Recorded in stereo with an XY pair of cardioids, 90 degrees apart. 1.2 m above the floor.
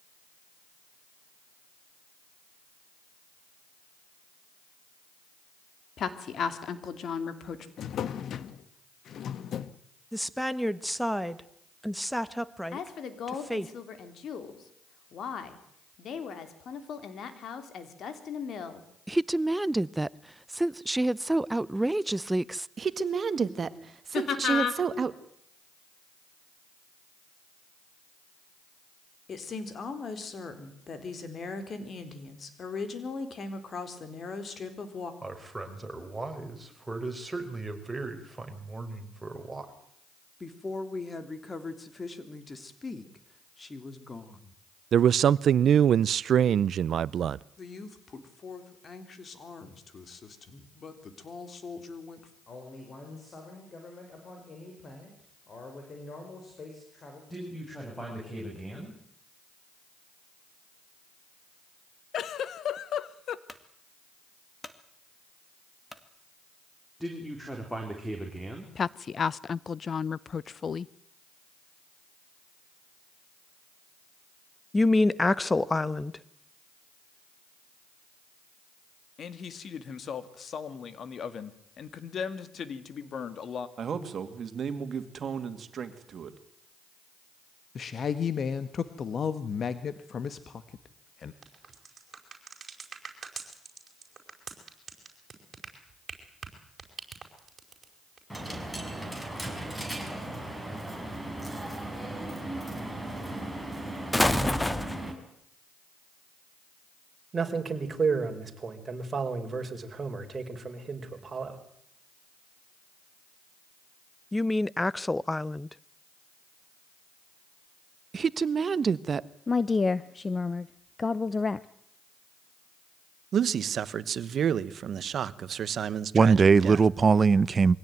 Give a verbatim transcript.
Patsy asked Uncle John reproachfully. The Spaniard sighed and sat upright. As for the gold and silver and jewels, why, they were as plentiful in that house as dust in a mill. He demanded that, since she had so outrageously ex- he demanded that, since she had so out. It seems almost certain that these American Indians originally came across the narrow strip of water. Our friends are wise, for it is certainly a very fine morning for a walk. Before we had recovered sufficiently to speak, she was gone. There was something new and strange in my blood. The youth put forth anxious arms to assist him, but the tall soldier went... Only one sovereign government upon any planet, or within normal space travel... Didn't you try to find the cave again? Didn't you try to find the cave again? Patsy asked Uncle John reproachfully. You mean Axel Island. And he seated himself solemnly on the oven and condemned Tiddy to be burned alive. I hope so. His name will give tone and strength to it. The Shaggy Man took the love magnet from his pocket and... Nothing can be clearer on this point than the following verses of Homer taken from a hymn to Apollo. You mean Axel Island. He demanded that... My dear, she murmured, God will direct. Lucy suffered severely from the shock of Sir Simon's tragic death. One day, little Pauline came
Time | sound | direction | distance
6.0 | a woman speaking | 60° left | 2.5 m
7.8 | a drawer | 70° left | 1.0 m
10.1 | a woman speaking | straight ahead | 1.5 m
12.7 | a woman speaking | 65° left | 3.5 m
19.1 | a woman speaking | 15° right | 0.7 m
22.8 | a woman speaking | 45° right | 1.7 m
24.1 | laughter | 65° left | 3 m
29.3 | a woman speaking | 50° left | 4.5 m
35.2 | a man speaking | 15° right | 5 m
40.4 | a woman speaking | 25° left | 3 m
44.9 | a man speaking | 65° right | 0.5 m
47.6 | a man speaking | 45° left | 3.5 m
52.5 | a man speaking | 45° left | 6 m
57.3 | a man speaking | 10° left | 6.5 m
62.1 | a giggle | 70° left | 0.9 m
63.5 | a clunk | 20° left | 2 m
67.0 | a man speaking | straight ahead | 4 m
68.8 | a woman speaking | 45° left | 0.7 m
74.7 | a woman speaking | 20° left | 1.0 m
79.2 | a man speaking | 55° left | 2 m
83.8 | a man speaking | 55° right | 2.5 m
87.8 | a man speaking | 50° left | 1.3 m
91.4 | a crack | 40° right | 5 m
98.3 | a dropped coin | straight ahead | 5.5 m
104.1 | an explosion | 10° left | 1.3 m
107.3 | a man speaking | 35° right | 4.5 m
114.3 | a woman speaking | 15° left | 0.5 m
118.1 | a woman speaking | 45° right | 1.0 m
119.5 | a woman speaking | 30° left | 0.7 m
123.3 | a man speaking | 65° right | 1.2 m
126.1 | a man speaking | 40° right | 0.6 m